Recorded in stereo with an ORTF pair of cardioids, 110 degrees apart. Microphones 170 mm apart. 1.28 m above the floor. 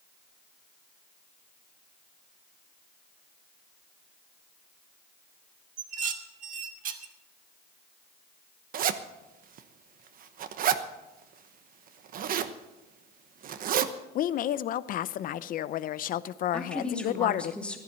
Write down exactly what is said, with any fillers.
We may as well pass the night here where there is shelter for our After heads and good water to...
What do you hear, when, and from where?
5.8 s dishes clattering: 55° right, 1.5 m
8.7 s a zipper: 55° right, 1.0 m
14.2 s a woman speaking: 55° left, 0.6 m
16.5 s a woman speaking: 5° left, 2.5 m